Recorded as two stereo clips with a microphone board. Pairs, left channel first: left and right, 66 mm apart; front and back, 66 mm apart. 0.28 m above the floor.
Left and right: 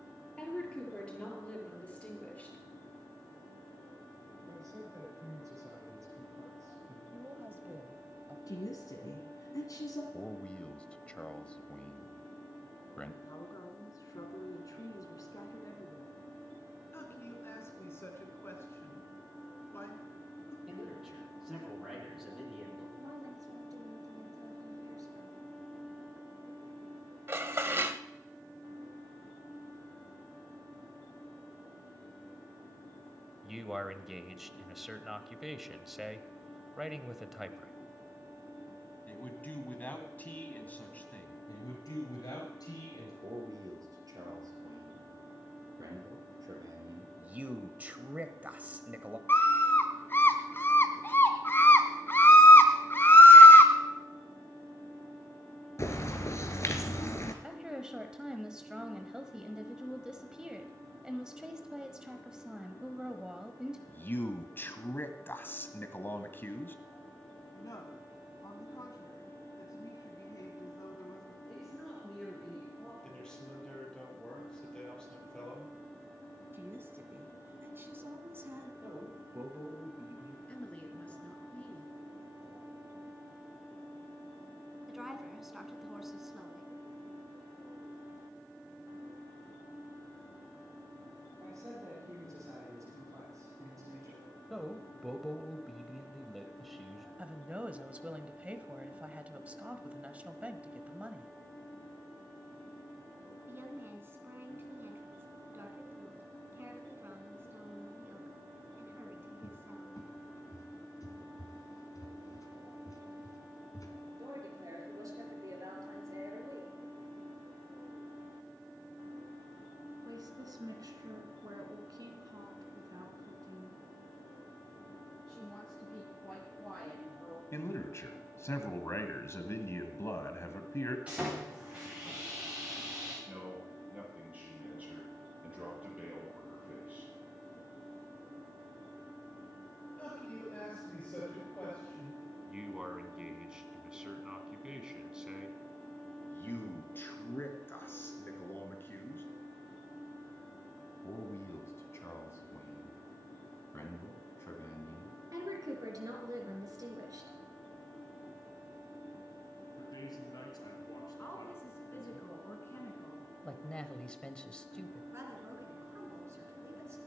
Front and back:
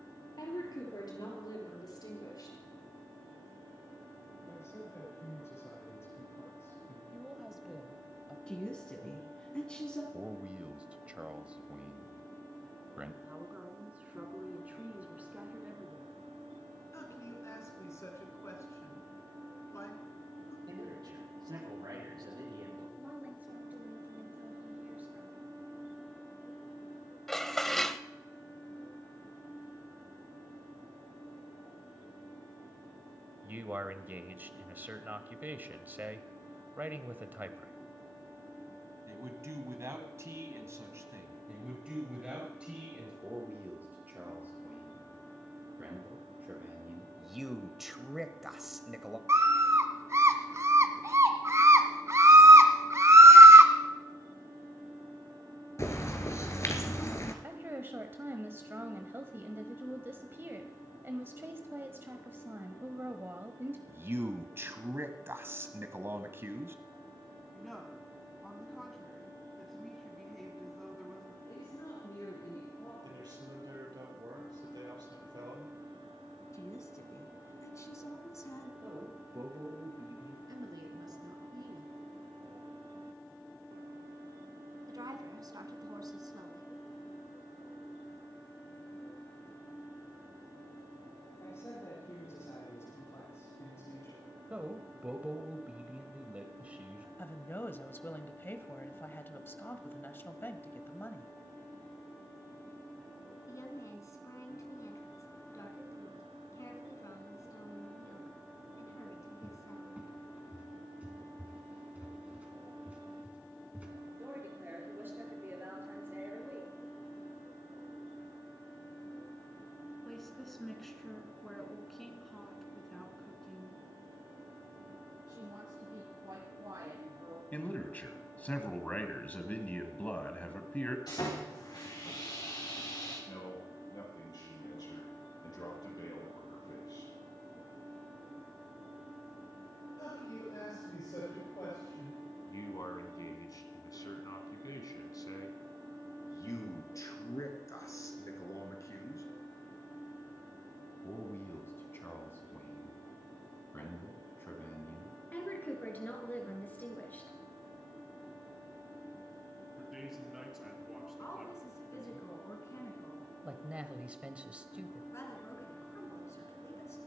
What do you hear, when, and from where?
0.4 s a woman speaking: 15° left, 7 m; by 2.6 s 20° left, 6 m
4.5 s a man speaking: 50° right, 7 m
7.1 s a woman speaking: 100° right, 1.7 m
8.5 s a woman speaking: 75° left, 2 m
10.1 s a man speaking: 135° left, 0.9 m
13.2 s a woman speaking: 115° left, 3 m
16.9 s a man speaking: 45° left, 3.5 m
20.7 s a man speaking: 175° right, 9 m
23.0 s a woman speaking: 115° right, 4 m
27.3 s dishes clattering: 80° right, 0.8 m
33.4 s a man speaking: 170° right, 1.0 m
39.1 s a man speaking: 150° left, 2.5 m
41.5 s a man speaking: 110° left, 4 m
43.2 s a man speaking: 115° right, 5 m
47.2 s a man speaking: 100° right, 0.9 m
49.3 s a scream: 140° left, 2 m
55.8 s a bird: 45° left, 1.8 m
57.4 s a woman speaking: 160° right, 1.1 m
63.9 s a man speaking: 140° left, 1.4 m
67.5 s a woman speaking: 90° left, 1.7 m
71.5 s a woman speaking: 5° left, 4.5 m
73.0 s a man speaking: 170° left, 6.5 m
76.5 s a woman speaking: 35° right, 2 m
78.8 s a man speaking: 140° right, 6 m
80.5 s a woman speaking: 160° left, 3.5 m
84.9 s a woman speaking: 175° right, 2 m
91.4 s a man speaking: 45° right, 9.5 m
94.5 s a man speaking: 175° right, 1.3 m
97.2 s a woman speaking: 30° right, 1.2 m
103.5 s a woman speaking: 35° right, 3 m
109.4 s a cupboard door: 115° left, 2.5 m
114.2 s a woman speaking: 120° right, 6 m
120.0 s a woman speaking: 85° right, 3 m
125.3 s a woman speaking: 175° left, 7 m
127.5 s a man speaking: 60° left, 1.6 m
131.1 s sawing: 15° right, 8 m
133.2 s a man speaking: 20° right, 8.5 m
140.0 s a man speaking: 20° left, 7 m
142.5 s a man speaking: 10° right, 2 m
146.2 s a man speaking: 35° left, 3.5 m
151.0 s a man speaking: 50° left, 2.5 m
155.3 s a woman speaking: 65° right, 4.5 m
159.8 s a man speaking: 105° left, 3 m
161.2 s a woman speaking: 40° left, 4 m
163.4 s a man speaking: 140° left, 1.0 m
165.1 s a woman speaking: 45° right, 3.5 m